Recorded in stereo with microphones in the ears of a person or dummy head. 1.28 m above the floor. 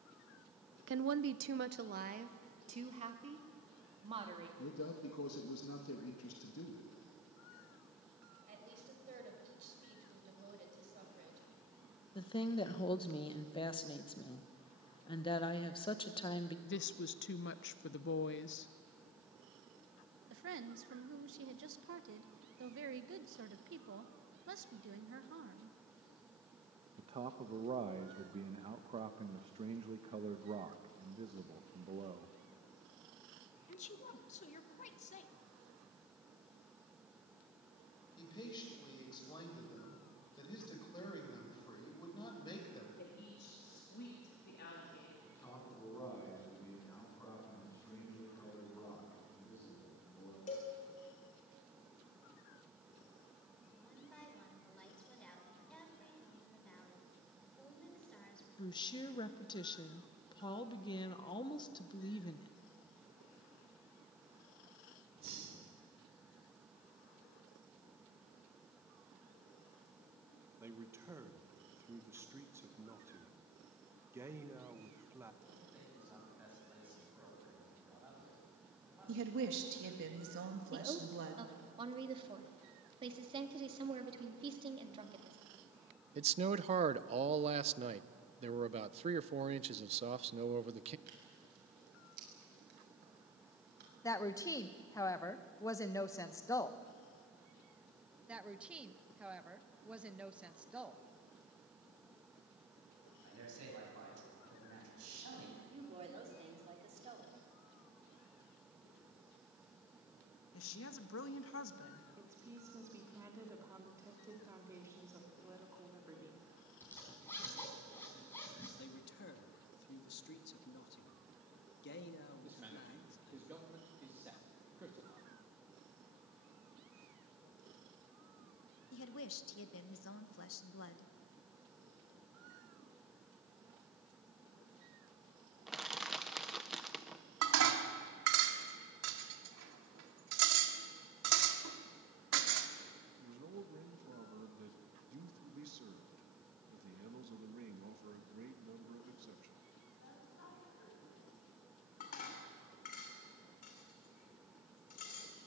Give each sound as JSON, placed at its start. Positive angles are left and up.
{"t": 0.9, "sound": "a woman speaking", "side_deg": -60, "distance_m": 0.5}
{"t": 4.6, "sound": "a man speaking", "side_deg": 80, "distance_m": 1.8}
{"t": 8.5, "sound": "a woman speaking", "side_deg": -45, "distance_m": 5.5}
{"t": 12.2, "sound": "a woman speaking", "side_deg": 25, "distance_m": 1.0}
{"t": 16.6, "sound": "a woman speaking", "side_deg": 55, "distance_m": 0.7}
{"t": 20.3, "sound": "a woman speaking", "side_deg": -60, "distance_m": 1.2}
{"t": 27.0, "sound": "a man speaking", "side_deg": -30, "distance_m": 1.0}
{"t": 33.7, "sound": "a woman speaking", "side_deg": 45, "distance_m": 1.5}
{"t": 38.2, "sound": "a man speaking", "side_deg": 30, "distance_m": 6.5}
{"t": 43.0, "sound": "a woman speaking", "side_deg": 55, "distance_m": 2.5}
{"t": 45.2, "sound": "a man speaking", "side_deg": 10, "distance_m": 9.5}
{"t": 50.5, "sound": "a cowbell", "side_deg": 35, "distance_m": 4.5}
{"t": 53.7, "sound": "a woman speaking", "side_deg": 5, "distance_m": 5.0}
{"t": 58.6, "sound": "a woman speaking", "side_deg": 30, "distance_m": 1.2}
{"t": 65.2, "sound": "breathing", "side_deg": -35, "distance_m": 3.5}
{"t": 70.6, "sound": "a man speaking", "side_deg": -15, "distance_m": 1.4}
{"t": 75.4, "sound": "a man speaking", "side_deg": -10, "distance_m": 9.0}
{"t": 79.1, "sound": "a woman speaking", "side_deg": -70, "distance_m": 2.5}
{"t": 80.7, "sound": "a woman speaking", "side_deg": -25, "distance_m": 2.5}
{"t": 86.2, "sound": "a man speaking", "side_deg": -35, "distance_m": 0.8}
{"t": 91.1, "sound": "tearing paper", "side_deg": -55, "distance_m": 7.0}
{"t": 94.0, "sound": "a woman speaking", "side_deg": 15, "distance_m": 1.0}
{"t": 98.3, "sound": "a woman speaking", "side_deg": -5, "distance_m": 1.0}
{"t": 103.2, "sound": "a man speaking", "side_deg": -85, "distance_m": 9.5}
{"t": 105.7, "sound": "a woman speaking", "side_deg": -35, "distance_m": 3.5}
{"t": 110.5, "sound": "a woman speaking", "side_deg": 65, "distance_m": 1.6}
{"t": 112.2, "sound": "a woman speaking", "side_deg": -15, "distance_m": 2.5}
{"t": 116.8, "sound": "a zipper", "side_deg": 15, "distance_m": 4.5}
{"t": 118.8, "sound": "a man speaking", "side_deg": 65, "distance_m": 1.8}
{"t": 122.4, "sound": "a man speaking", "side_deg": -10, "distance_m": 2.0}
{"t": 128.9, "sound": "a woman speaking", "side_deg": 75, "distance_m": 1.4}
{"t": 135.7, "sound": "crushing", "side_deg": 0, "distance_m": 0.8}
{"t": 137.4, "sound": "dishes clattering", "side_deg": -75, "distance_m": 1.9}
{"t": 143.2, "sound": "a man speaking", "side_deg": -50, "distance_m": 1.8}
{"t": 150.0, "sound": "a woman speaking", "side_deg": 80, "distance_m": 8.5}
{"t": 152.0, "sound": "dishes clattering", "side_deg": 40, "distance_m": 2.5}